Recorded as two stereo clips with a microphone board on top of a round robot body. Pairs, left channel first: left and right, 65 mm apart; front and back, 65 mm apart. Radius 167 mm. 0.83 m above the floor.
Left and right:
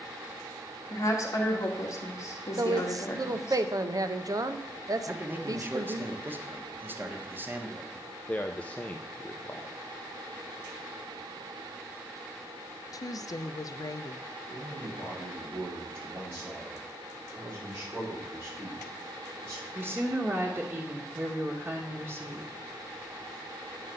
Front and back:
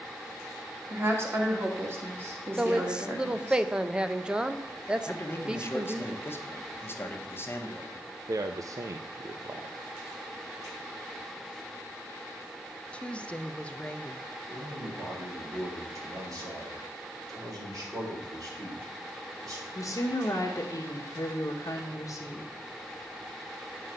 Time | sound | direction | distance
0.9 | a woman speaking | 125° left | 1.8 m
2.6 | a woman speaking | 105° right | 0.8 m
5.1 | a man speaking | 40° right | 1.3 m
8.3 | a man speaking | 155° left | 0.5 m
12.9 | a woman speaking | 70° left | 0.6 m
14.5 | a man speaking | 145° right | 3.5 m
19.8 | a woman speaking | 35° right | 1.3 m